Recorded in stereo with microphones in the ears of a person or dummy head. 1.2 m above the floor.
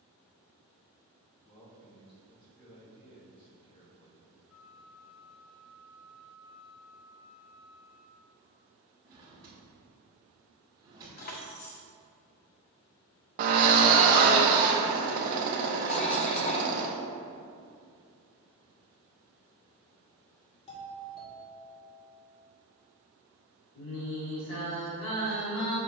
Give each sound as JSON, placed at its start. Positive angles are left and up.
{"t": 1.4, "sound": "a man speaking", "side_deg": 30, "distance_m": 2.0}
{"t": 4.5, "sound": "a flute", "side_deg": 70, "distance_m": 1.8}
{"t": 9.0, "sound": "a drawer", "side_deg": -20, "distance_m": 1.3}
{"t": 11.2, "sound": "keys jangling", "side_deg": 50, "distance_m": 0.8}
{"t": 13.4, "sound": "a drill", "side_deg": -40, "distance_m": 0.7}
{"t": 15.9, "sound": "a cough", "side_deg": 35, "distance_m": 0.8}
{"t": 20.7, "sound": "a doorbell", "side_deg": 30, "distance_m": 2.0}
{"t": 23.8, "sound": "singing", "side_deg": 70, "distance_m": 2.0}